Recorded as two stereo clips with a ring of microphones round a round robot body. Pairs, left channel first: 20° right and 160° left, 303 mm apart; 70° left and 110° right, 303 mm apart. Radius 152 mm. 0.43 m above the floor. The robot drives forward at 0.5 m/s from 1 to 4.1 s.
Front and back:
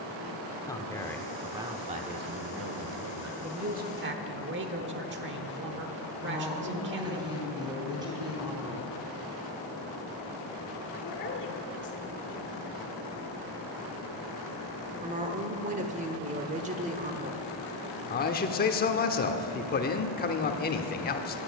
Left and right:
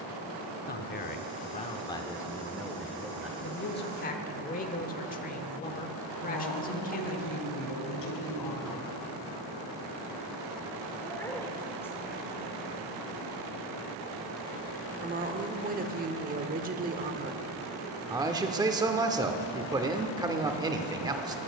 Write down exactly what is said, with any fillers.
become very aroused by this and want to know what's going on. The mules are packed and wagons are trained. Lumber, rations, and kindling. From our own point of view, we are rigidly on board. I should say so myself. We put in cutting off anything else.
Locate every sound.
0.7 s a man speaking: 45° left, 0.8 m; by 3.3 s 160° left, 1.2 m
3.4 s a man speaking: 95° left, 1.0 m; by 7.2 s 120° left, 1.1 m
6.2 s a woman speaking: 80° left, 2.5 m
11.0 s a woman speaking: 10° right, 1.6 m
15.0 s a woman speaking: 155° right, 1.0 m
18.1 s a man speaking: 45° right, 0.9 m